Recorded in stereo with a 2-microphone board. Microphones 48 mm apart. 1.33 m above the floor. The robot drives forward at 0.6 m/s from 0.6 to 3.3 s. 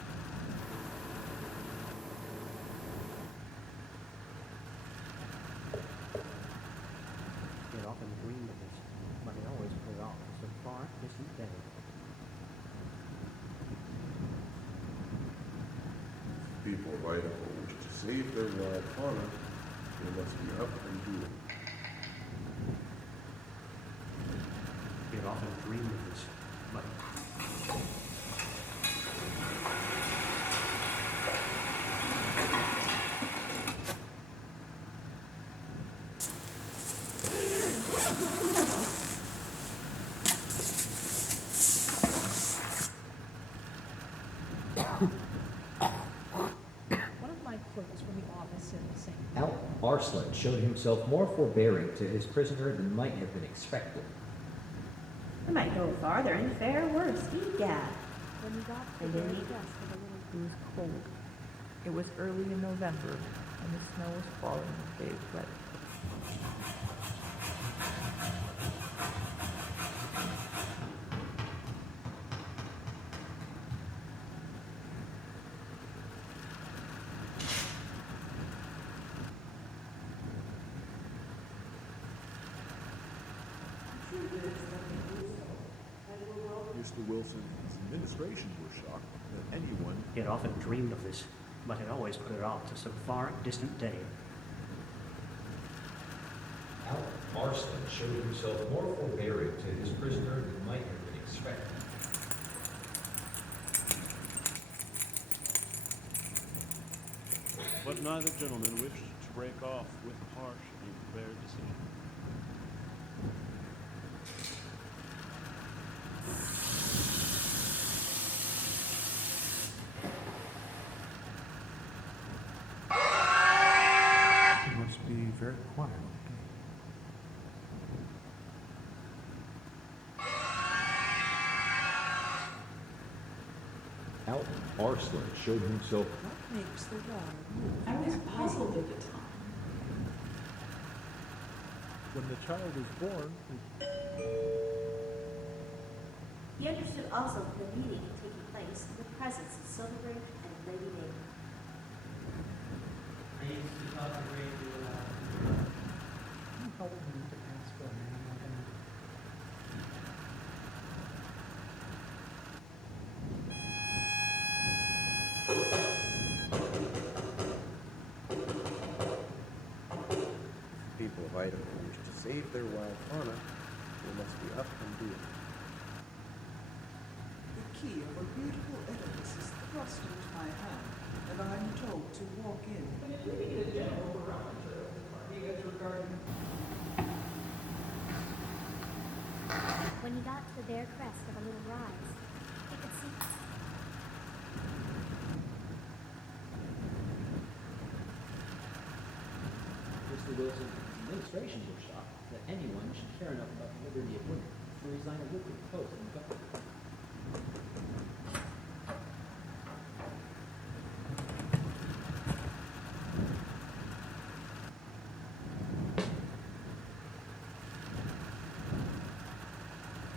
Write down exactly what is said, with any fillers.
Get off in the green because money always put off so far this day. People of Idaho wish to save their wild fauna, they must be up and do it. Get off in the green because money. Al Arslan showed himself more forbearing to his prisoner than might have been expected. I might go farther and fare worse, egad. When we got to the very dusk of the little, it was cold. It was early in November, and the snow was falling with big wet. Mister Wilson's administration were shocked that anyone... He had often dreamed of this, but had always put it off to some far distant day. Al Arslan showed himself more forbearing to his prisoner than might have been expected. But neither gentleman wished to break off with harsh and prepared decision. Very quiet. Al Arslan showed himself. What makes the water move? I was puzzled at the time. When the child is born, he understood also that the meeting had taken place in the presence of Silverbrake and Lady David. I used to talk a great deal about it. Can you help me to ask for a man like him? People of Idaho wish to save their wild fauna, they must be up and do it. The key of a beautiful edifice is thrust into my hand, and I'm told to walk in. And if we need a general barometer of the party as regarding... When he got to the bare crest of a little rise, he could see... Mister Wilson's administration were shocked that anyone should care enough about the liberty of women to resign a lucrative post in the government.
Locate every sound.
5.7 s tapping: 50° left (ahead or behind), 1.8 m
7.7 s a man speaking: 45° right (ahead or behind), 0.8 m
16.4 s a man speaking: 90° right, 2 m
21.5 s tapping: 70° right (ahead or behind), 3 m
25.1 s a man speaking: 5° right (ahead or behind), 2.5 m
27.0 s frying: 50° left (ahead or behind), 1.9 m
33.8 s a whoosh: 10° left (ahead or behind), 1.5 m
36.2 s a zipper: centre (ahead or behind), 0.7 m
41.9 s a splash: 60° left (ahead or behind), 0.9 m
44.8 s throat clearing: 35° left (ahead or behind), 0.5 m
47.2 s a woman speaking: 10° right (ahead or behind), 1.5 m
49.4 s a man speaking: 40° left (ahead or behind), 1.4 m
55.5 s a woman speaking: 65° right (ahead or behind), 2.5 m
58.4 s a woman speaking: 55° left (ahead or behind), 0.6 m
60.3 s a woman speaking: 40° right (ahead or behind), 1.1 m
65.9 s sawing: 40° right (ahead or behind), 4.5 m
70.8 s hammering: 10° right (ahead or behind), 8 m
77.4 s tape being pulled: 15° left (ahead or behind), 5 m
83.9 s a woman speaking: 60° right (ahead or behind), 5.5 m
86.7 s a man speaking: 80° right, 1.0 m
90.2 s a man speaking: 10° left (ahead or behind), 1.8 m
96.8 s a man speaking: 25° left (ahead or behind), 7.5 m
101.8 s keys jangling: 50° left (ahead or behind), 0.9 m
107.8 s a man speaking: 15° left (ahead or behind), 0.7 m
114.2 s a camera shutter: 15° left (ahead or behind), 8.5 m
116.2 s a running tap: 35° right (ahead or behind), 1.9 m
119.8 s a splash: 35° right (ahead or behind), 5 m
122.9 s a scream: 25° right (ahead or behind), 1.2 m
124.7 s a man speaking: 50° left (ahead or behind), 1.2 m
130.2 s a scream: 25° left (ahead or behind), 5.5 m
134.3 s a man speaking: 55° right (ahead or behind), 0.9 m
136.2 s a woman speaking: 10° right (ahead or behind), 1.7 m
137.8 s a woman speaking: 20° left (ahead or behind), 8 m
142.1 s a man speaking: 45° left (ahead or behind), 0.6 m
143.8 s a doorbell: 55° right (ahead or behind), 4.5 m
146.6 s a woman speaking: 55° right (ahead or behind), 3.5 m
153.3 s a man speaking: 25° left (ahead or behind), 9.5 m
156.6 s a man speaking: 10° right (ahead or behind), 2 m
163.5 s a violin: 50° right (ahead or behind), 0.6 m
165.5 s knocking: 25° right (ahead or behind), 7 m
170.7 s a man speaking: 65° left (ahead or behind), 0.9 m
177.6 s a woman speaking: 5° left (ahead or behind), 3 m
183.0 s a woman speaking: 30° right (ahead or behind), 5.5 m
186.3 s a zipper: 25° right (ahead or behind), 1.8 m
190.0 s a woman speaking: 35° left (ahead or behind), 1.3 m
193.2 s breaking glass: 30° right (ahead or behind), 2.5 m
200.1 s a man speaking: 25° right (ahead or behind), 1.6 m
206.3 s knocking: 75° right (ahead or behind), 1.1 m
208.2 s a cupboard door: 30° right (ahead or behind), 1.2 m
210.7 s a cupboard door: 45° left (ahead or behind), 0.8 m
216.0 s a snare drum: 15° right (ahead or behind), 1.3 m